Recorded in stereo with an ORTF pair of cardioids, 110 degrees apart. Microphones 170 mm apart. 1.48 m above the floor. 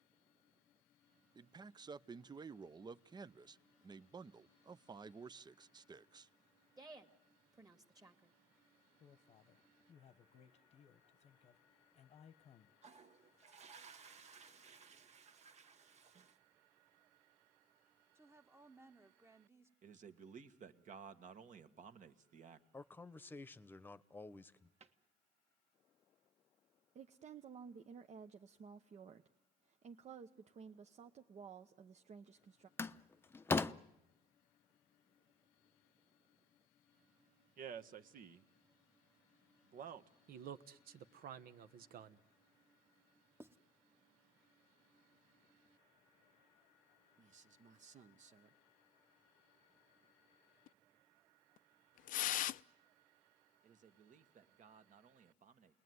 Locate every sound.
1.4 s a man speaking: 25° right, 0.6 m
6.8 s a woman speaking: 25° right, 1.9 m
9.0 s a man speaking: 40° left, 1.0 m
12.8 s a toilet flushing: 45° right, 1.1 m
18.1 s a woman speaking: 15° right, 1.2 m
19.8 s a man speaking: 50° right, 1.6 m
22.7 s a man speaking: 15° left, 1.1 m
24.8 s a cupboard door: 40° right, 1.6 m
26.9 s a woman speaking: 45° right, 0.9 m
32.8 s a door slam: 15° left, 0.8 m
37.6 s a man speaking: 60° right, 1.2 m
40.3 s a man speaking: 65° right, 1.1 m
43.4 s writing: 15° right, 1.1 m
47.2 s a man speaking: 50° right, 1.2 m
50.7 s a splash: 60° left, 0.6 m
53.6 s a man speaking: 50° right, 1.7 m